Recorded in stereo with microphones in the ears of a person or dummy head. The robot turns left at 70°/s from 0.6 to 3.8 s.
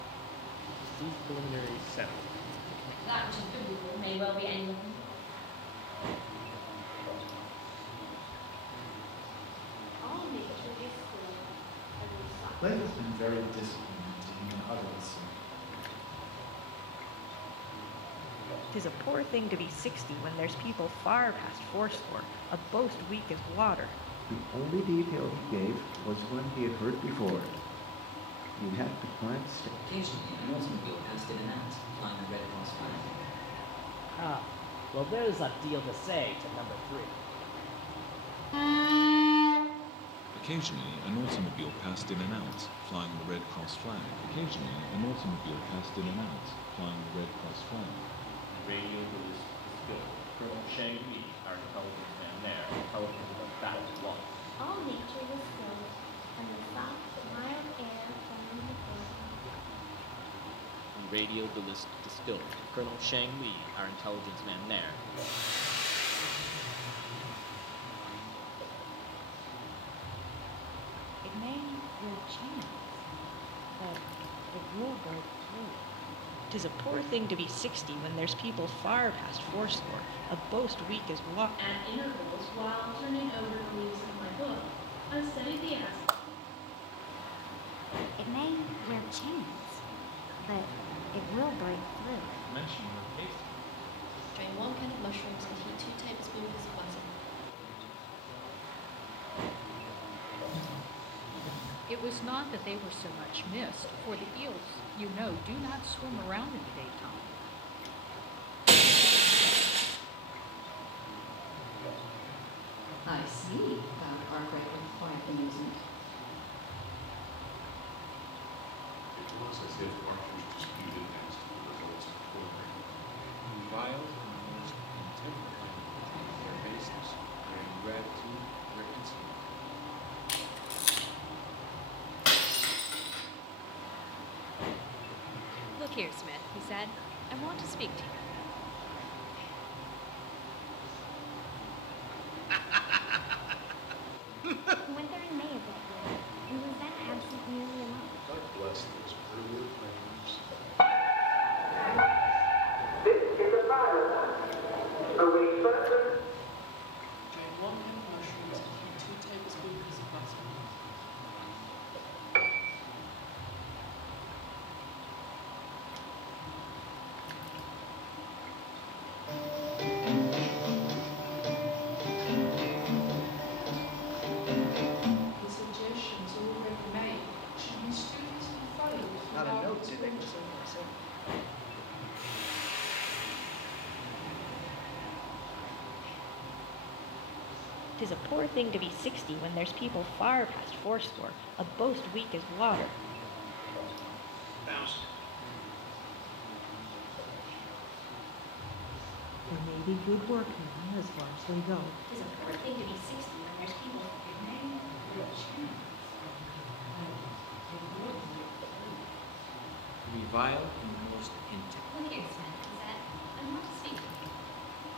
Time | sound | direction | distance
1.0 | a man speaking | 175° right | 0.5 m
3.0 | a woman speaking | 70° left | 8 m
10.0 | a woman speaking | 25° left (ahead or behind) | 3.5 m
12.6 | a man speaking | 60° left (ahead or behind) | 3.5 m
18.7 | a woman speaking | 50° left (ahead or behind) | 0.6 m
24.3 | a man speaking | 15° left (ahead or behind) | 1.1 m
29.8 | a man speaking | 15° left (ahead or behind) | 5.5 m
34.2 | a man speaking | 15° left (ahead or behind) | 0.6 m
38.5 | a shout | 30° left (ahead or behind) | 1.7 m
40.4 | a man speaking | centre (ahead or behind) | 0.6 m
44.2 | a man speaking | 30° left (ahead or behind) | 0.6 m
48.5 | a man speaking | 20° left (ahead or behind) | 1.8 m
54.6 | a woman speaking | 25° left (ahead or behind) | 1.7 m
61.0 | a man speaking | 20° right (ahead or behind) | 0.6 m
65.2 | a hiss | 70° left (ahead or behind) | 5 m
71.2 | a woman speaking | 30° right (ahead or behind) | 0.8 m
76.5 | a woman speaking | 35° right (ahead or behind) | 0.7 m
81.6 | a woman speaking | 35° left (ahead or behind) | 2.5 m
86.1 | a whoosh | 20° right (ahead or behind) | 0.5 m
88.2 | a woman speaking | 75° left (ahead or behind) | 0.7 m
92.4 | a man speaking | 20° left (ahead or behind) | 1.8 m
94.3 | a woman speaking | 40° left (ahead or behind) | 2.5 m
100.4 | a whoosh | 45° left (ahead or behind) | 1.8 m
101.9 | a woman speaking | 10° right (ahead or behind) | 0.8 m
108.7 | breaking glass | 35° right (ahead or behind) | 0.6 m
113.0 | a woman speaking | 85° left | 1.6 m
119.2 | a man speaking | 75° left (ahead or behind) | 4 m
123.4 | a man speaking | 25° right (ahead or behind) | 1.8 m
130.3 | a camera shutter | 70° left (ahead or behind) | 1.6 m
132.2 | breaking glass | 80° left | 3 m
135.8 | a woman speaking | 5° left (ahead or behind) | 0.7 m
142.5 | laughter | 50° right (ahead or behind) | 0.8 m
144.9 | a woman speaking | 10° right (ahead or behind) | 1.1 m
148.2 | a man speaking | 25° right (ahead or behind) | 2.5 m
150.8 | a fire alarm | 15° left (ahead or behind) | 2 m
157.3 | a woman speaking | 85° left | 2.5 m
162.3 | a piano | 70° right (ahead or behind) | 1.0 m
169.3 | a guitar | 10° right (ahead or behind) | 6 m
175.4 | a woman speaking | 65° left (ahead or behind) | 4.5 m
179.3 | a man speaking | 40° left (ahead or behind) | 2 m
182.2 | a hiss | 40° left (ahead or behind) | 1.0 m
188.0 | a woman speaking | 30° left (ahead or behind) | 0.5 m
194.7 | a man speaking | 55° right (ahead or behind) | 1.1 m
199.5 | a woman speaking | 85° left | 0.7 m
202.1 | a woman speaking | 55° left (ahead or behind) | 4 m
204.2 | a woman speaking | 15° left (ahead or behind) | 7 m
210.1 | a man speaking | 75° left (ahead or behind) | 1.5 m
211.9 | a woman speaking | 5° right (ahead or behind) | 7 m